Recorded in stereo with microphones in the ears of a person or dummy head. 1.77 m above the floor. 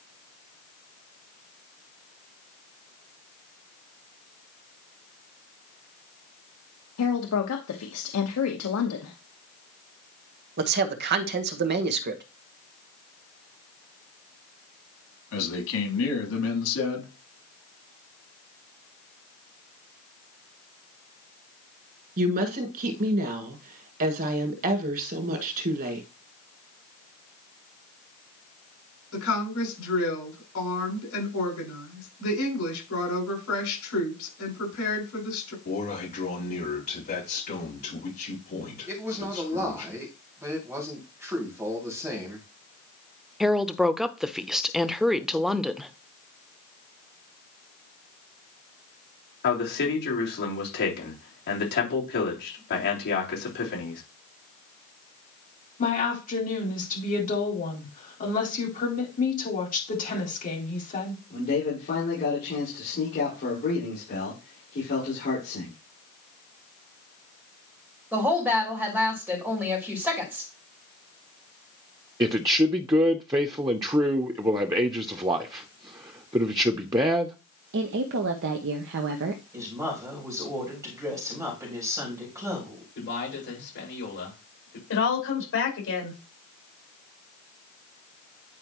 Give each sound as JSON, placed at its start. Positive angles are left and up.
{"t": 7.0, "sound": "a woman speaking", "side_deg": 80, "distance_m": 1.0}
{"t": 10.6, "sound": "a man speaking", "side_deg": -60, "distance_m": 1.2}
{"t": 15.3, "sound": "a man speaking", "side_deg": 75, "distance_m": 3.0}
{"t": 22.2, "sound": "a woman speaking", "side_deg": -45, "distance_m": 1.8}
{"t": 29.1, "sound": "a woman speaking", "side_deg": 75, "distance_m": 5.5}
{"t": 35.6, "sound": "a man speaking", "side_deg": 50, "distance_m": 5.5}
{"t": 38.9, "sound": "a man speaking", "side_deg": -20, "distance_m": 2.5}
{"t": 43.4, "sound": "a woman speaking", "side_deg": 0, "distance_m": 0.6}
{"t": 49.4, "sound": "a man speaking", "side_deg": 55, "distance_m": 3.5}
{"t": 55.8, "sound": "a woman speaking", "side_deg": 40, "distance_m": 4.0}
{"t": 61.3, "sound": "a man speaking", "side_deg": 45, "distance_m": 5.0}
{"t": 68.1, "sound": "a woman speaking", "side_deg": -10, "distance_m": 3.5}
{"t": 72.2, "sound": "a man speaking", "side_deg": -15, "distance_m": 0.6}
{"t": 77.7, "sound": "a woman speaking", "side_deg": -65, "distance_m": 0.8}
{"t": 79.5, "sound": "a woman speaking", "side_deg": -20, "distance_m": 3.5}
{"t": 83.0, "sound": "a man speaking", "side_deg": 55, "distance_m": 6.5}
{"t": 84.9, "sound": "a woman speaking", "side_deg": 65, "distance_m": 5.0}